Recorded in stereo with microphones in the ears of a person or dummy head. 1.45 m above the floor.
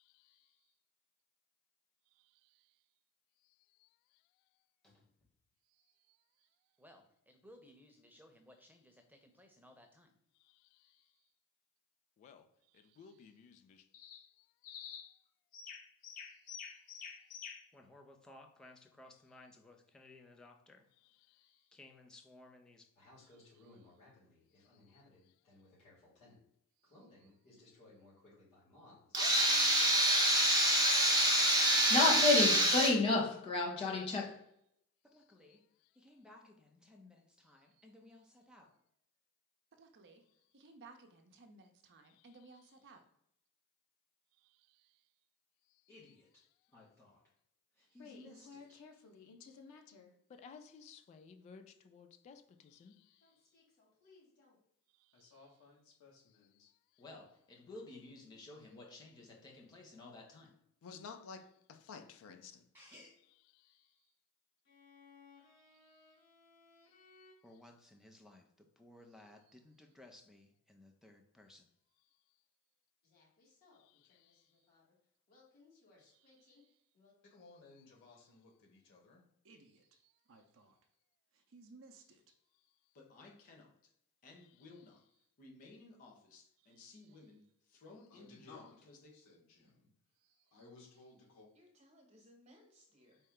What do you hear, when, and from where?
4.8 s a cupboard door: centre (ahead or behind), 1.5 m
6.8 s a man speaking: 5° right (ahead or behind), 0.6 m
12.2 s a man speaking: 40° left (ahead or behind), 0.6 m
13.9 s a bird: 40° left (ahead or behind), 0.8 m
17.7 s a man speaking: centre (ahead or behind), 0.5 m
22.9 s a man speaking: 35° left (ahead or behind), 2.5 m
29.1 s a drill: 25° right (ahead or behind), 0.9 m
31.9 s a woman speaking: 25° left (ahead or behind), 1.4 m
35.0 s a woman speaking: 10° right (ahead or behind), 0.7 m
39.7 s a woman speaking: 65° right (ahead or behind), 0.7 m
45.9 s a man speaking: 10° left (ahead or behind), 1.2 m
48.0 s a woman speaking: 80° left, 1.0 m
50.3 s a woman speaking: 30° left (ahead or behind), 0.5 m
53.2 s a woman speaking: 45° left (ahead or behind), 2.5 m
55.1 s a man speaking: 75° left (ahead or behind), 1.8 m
57.0 s a man speaking: 20° left (ahead or behind), 1.3 m
60.8 s a man speaking: 70° left (ahead or behind), 0.7 m
62.8 s a gasp: 15° right (ahead or behind), 2 m
64.7 s a violin: 60° left (ahead or behind), 2 m
67.4 s a man speaking: 5° right (ahead or behind), 0.6 m
73.0 s a woman speaking: 50° left (ahead or behind), 2.5 m
77.2 s a man speaking: 70° left (ahead or behind), 1.4 m
79.5 s a man speaking: 65° right (ahead or behind), 0.5 m
83.0 s a man speaking: 40° left (ahead or behind), 1.4 m
88.1 s a man speaking: 80° left, 2.5 m
91.5 s a woman speaking: 40° right (ahead or behind), 1.1 m